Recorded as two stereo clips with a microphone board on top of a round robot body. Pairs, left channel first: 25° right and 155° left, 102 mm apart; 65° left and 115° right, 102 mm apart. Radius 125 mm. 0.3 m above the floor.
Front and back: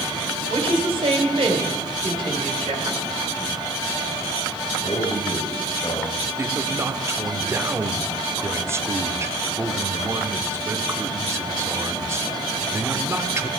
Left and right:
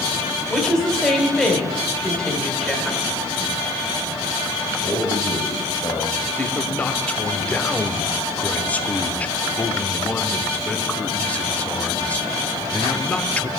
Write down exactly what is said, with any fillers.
which is the same thing, continued Jack. These are not torn down, cried Scrooge, holding one of its bed curtains in his arms. They are not torn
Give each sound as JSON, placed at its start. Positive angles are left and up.
{"t": 0.5, "sound": "a woman speaking", "azimuth_deg": 145, "distance_m": 2.5}
{"t": 4.8, "sound": "a man speaking", "azimuth_deg": 25, "distance_m": 2.5}
{"t": 6.4, "sound": "a man speaking", "azimuth_deg": 130, "distance_m": 1.1}